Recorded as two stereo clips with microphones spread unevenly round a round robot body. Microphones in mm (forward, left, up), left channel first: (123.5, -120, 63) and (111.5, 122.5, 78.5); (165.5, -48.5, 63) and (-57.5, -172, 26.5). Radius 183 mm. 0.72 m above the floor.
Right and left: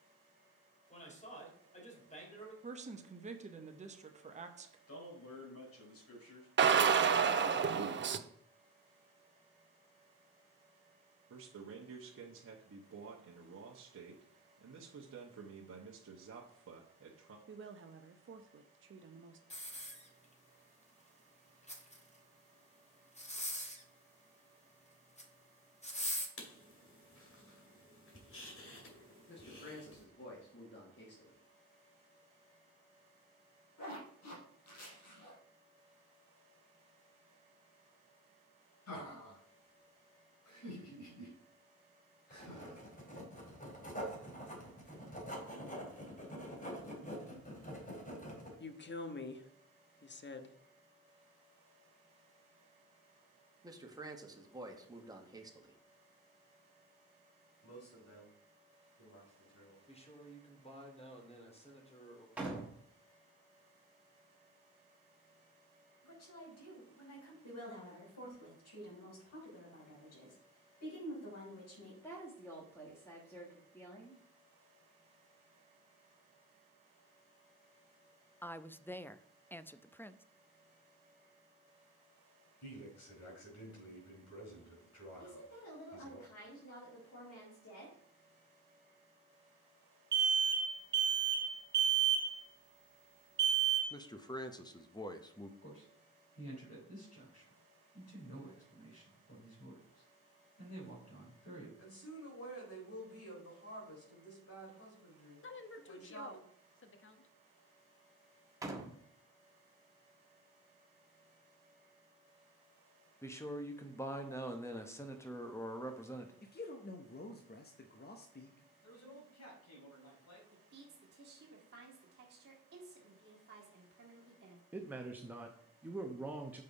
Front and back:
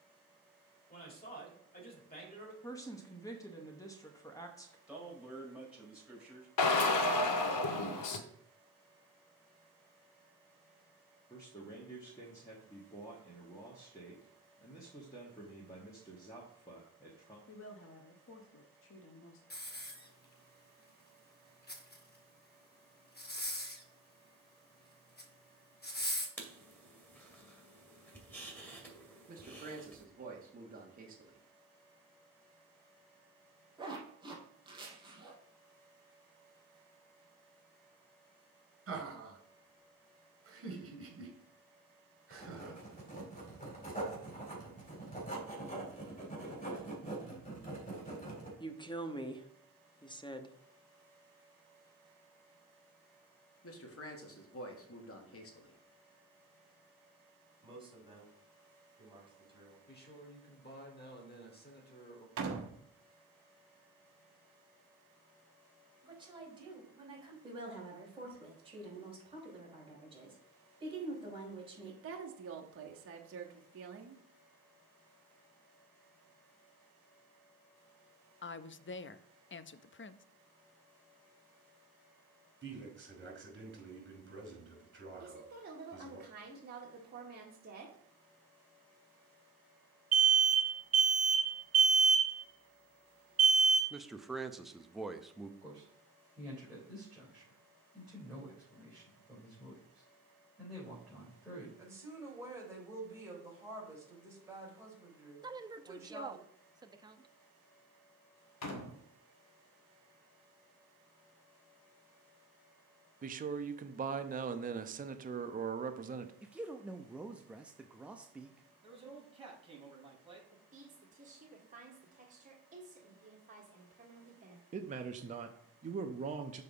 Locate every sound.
0.9 s a man speaking: 30° right, 3.5 m
2.6 s a woman speaking: 105° left, 0.8 m
4.9 s a man speaking: 65° right, 4.5 m
6.6 s a drill: 45° left, 0.7 m
11.3 s a man speaking: 110° left, 1.0 m
17.5 s a woman speaking: 65° left, 0.7 m
19.5 s a hiss: 25° right, 1.6 m
26.4 s writing: 55° right, 2.5 m
29.3 s a man speaking: 110° right, 1.5 m
33.8 s a zipper: 75° right, 4 m
38.9 s laughter: 115° right, 3 m
42.3 s writing: 35° right, 4 m
48.6 s a woman speaking: 50° right, 1.0 m
53.6 s a man speaking: 20° left, 1.6 m
57.6 s a man speaking: 80° right, 4.5 m
59.9 s a man speaking: 25° right, 3 m
62.4 s a door slam: straight behind, 1.1 m
66.0 s a woman speaking: 80° right, 5 m
67.4 s a woman speaking: 80° right, 4.5 m
72.0 s a woman speaking: 165° right, 1.2 m
78.4 s a woman speaking: 10° right, 0.6 m
82.6 s a man speaking: 105° right, 5 m
85.2 s a woman speaking: 105° right, 2 m
90.1 s an alarm: 145° left, 1.2 m
93.9 s a man speaking: 90° right, 0.7 m
95.6 s a man speaking: 65° right, 4 m
101.8 s a woman speaking: 75° right, 4 m
105.4 s a woman speaking: 85° right, 0.9 m
108.6 s a door slam: 15° left, 1.4 m
113.2 s a man speaking: 155° right, 0.7 m
116.4 s a man speaking: 75° right, 0.8 m
118.8 s a man speaking: 80° right, 4.5 m
120.5 s a woman speaking: 145° left, 1.4 m
124.7 s a man speaking: 175° left, 0.5 m